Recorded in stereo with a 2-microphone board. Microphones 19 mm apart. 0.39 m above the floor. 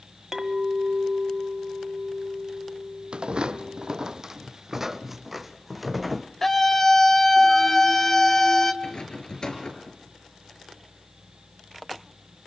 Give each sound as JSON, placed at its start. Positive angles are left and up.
{"t": 0.3, "sound": "a clink", "side_deg": -30, "distance_m": 1.9}
{"t": 3.1, "sound": "footsteps", "side_deg": -60, "distance_m": 1.0}
{"t": 6.4, "sound": "a scream", "side_deg": 15, "distance_m": 1.9}
{"t": 8.8, "sound": "a rattle", "side_deg": 45, "distance_m": 5.0}